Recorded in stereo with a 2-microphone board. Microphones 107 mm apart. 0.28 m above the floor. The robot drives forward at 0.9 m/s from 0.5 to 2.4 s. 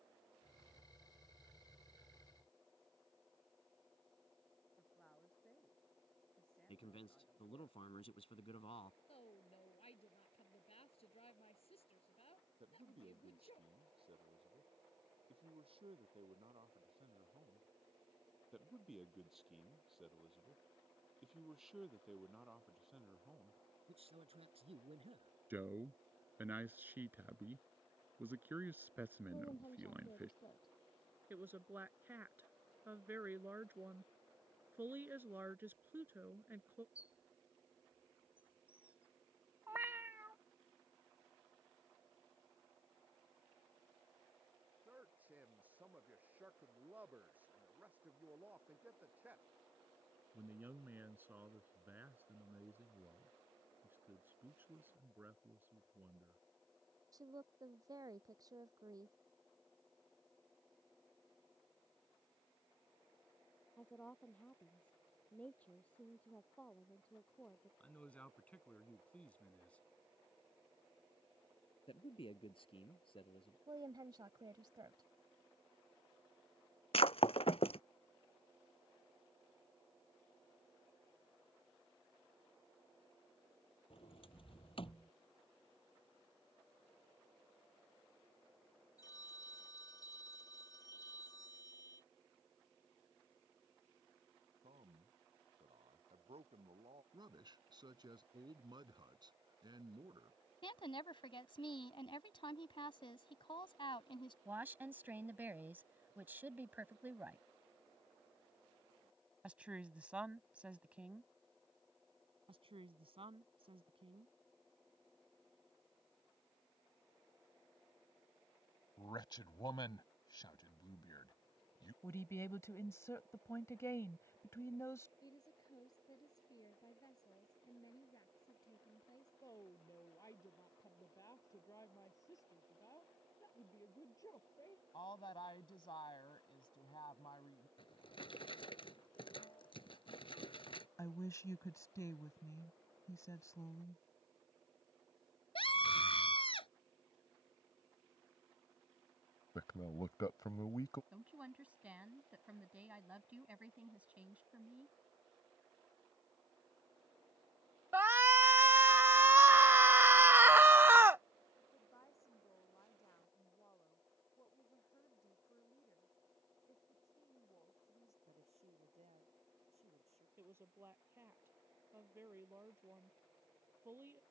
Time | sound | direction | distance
4.8 | a woman speaking | 5° left (ahead or behind) | ?
6.7 | a man speaking | 65° left (ahead or behind) | ?
9.1 | a woman speaking | 65° left (ahead or behind) | ?
12.6 | a man speaking | 60° right (ahead or behind) | ?
18.5 | a man speaking | 5° right (ahead or behind) | ?
23.9 | a man speaking | 70° right (ahead or behind) | ?
25.5 | a man speaking | 20° right (ahead or behind) | ?
29.3 | a woman speaking | 45° left (ahead or behind) | ?
31.3 | a woman speaking | 20° right (ahead or behind) | ?
37.0 | a squeak | 10° right (ahead or behind) | ?
39.7 | a cat meowing | 20° right (ahead or behind) | ?
44.9 | a man speaking | 15° right (ahead or behind) | ?
50.3 | a man speaking | 20° right (ahead or behind) | ?
57.1 | a woman speaking | 35° right (ahead or behind) | ?
63.8 | a woman speaking | 15° left (ahead or behind) | ?
67.8 | a man speaking | 10° left (ahead or behind) | ?
71.9 | a man speaking | 55° left (ahead or behind) | ?
73.7 | a woman speaking | 40° right (ahead or behind) | ?
76.9 | breaking glass | 65° left (ahead or behind) | ?
83.9 | a sliding door | 55° left (ahead or behind) | ?
89.0 | a phone ringing | 35° left (ahead or behind) | ?
94.6 | a man speaking | 70° right (ahead or behind) | ?
97.1 | a man speaking | 45° right (ahead or behind) | ?
100.6 | a woman speaking | 55° left (ahead or behind) | ?
104.5 | a woman speaking | 20° right (ahead or behind) | ?
109.4 | a woman speaking | 10° right (ahead or behind) | ?
112.5 | a woman speaking | 60° right (ahead or behind) | ?
119.0 | a man speaking | 45° left (ahead or behind) | ?
122.0 | a woman speaking | 25° left (ahead or behind) | ?
125.2 | a woman speaking | 35° left (ahead or behind) | ?
129.4 | a woman speaking | 30° left (ahead or behind) | ?
134.9 | a woman speaking | 50° left (ahead or behind) | ?
137.8 | a drawer | 55° left (ahead or behind) | ?
141.0 | a woman speaking | 30° left (ahead or behind) | ?
145.6 | a scream | 55° left (ahead or behind) | ?
149.6 | a man speaking | 35° left (ahead or behind) | ?
151.1 | a woman speaking | 15° right (ahead or behind) | ?
157.9 | a shout | 20° right (ahead or behind) | ?
161.6 | a woman speaking | 25° left (ahead or behind) | ?
168.2 | a woman speaking | 85° right | ?
170.4 | a woman speaking | 20° right (ahead or behind) | ?